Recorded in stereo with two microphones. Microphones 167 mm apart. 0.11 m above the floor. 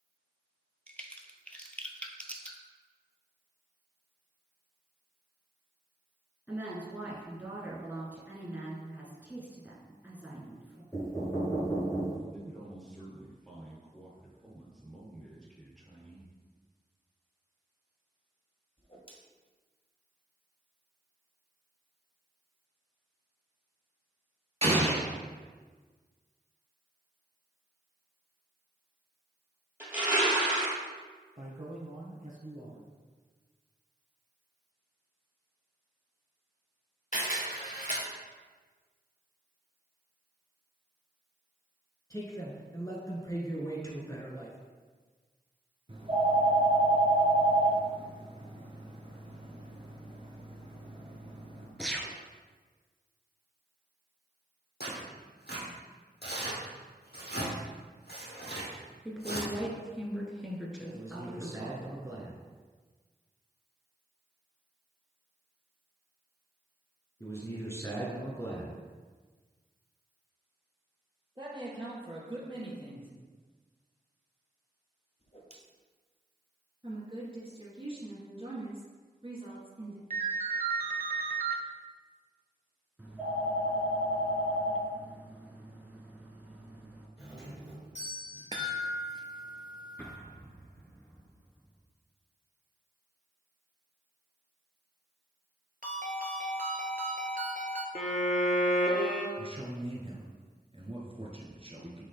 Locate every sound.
0.9 s a crack: 5° left (ahead or behind), 0.6 m
6.5 s a woman speaking: 10° right (ahead or behind), 1.2 m
10.9 s knocking: 20° left (ahead or behind), 1.7 m
12.3 s a man speaking: 5° left (ahead or behind), 1.9 m
18.8 s a whoosh: 35° left (ahead or behind), 1.8 m
24.6 s an explosion: 35° right (ahead or behind), 1.7 m
29.8 s crushing: 10° right (ahead or behind), 1.7 m
31.4 s a man speaking: 55° right (ahead or behind), 1.9 m
37.1 s a camera shutter: 50° left (ahead or behind), 2.5 m
42.1 s a man speaking: 20° left (ahead or behind), 1.3 m
45.9 s a phone ringing: 40° right (ahead or behind), 1.3 m
51.8 s a gunshot: 5° left (ahead or behind), 0.7 m
54.8 s tearing paper: 75° left (ahead or behind), 2.5 m
59.0 s a woman speaking: centre (ahead or behind), 1.4 m
60.9 s a man speaking: 20° right (ahead or behind), 1.2 m
67.2 s a man speaking: 15° left (ahead or behind), 1.1 m
71.4 s a man speaking: 30° right (ahead or behind), 2 m
75.2 s a whoosh: 40° left (ahead or behind), 1.2 m
76.8 s a woman speaking: 35° right (ahead or behind), 2.0 m
80.1 s a ringtone: 50° right (ahead or behind), 0.7 m
83.0 s a phone ringing: 10° right (ahead or behind), 0.9 m
87.2 s a doorbell: 5° right (ahead or behind), 2.5 m
88.5 s a chime: 30° right (ahead or behind), 0.8 m
90.0 s an explosion: 10° left (ahead or behind), 0.8 m
95.8 s a ringtone: 55° right (ahead or behind), 0.8 m
98.0 s a violin: 55° left (ahead or behind), 1.1 m
99.4 s a man speaking: 35° right (ahead or behind), 1.4 m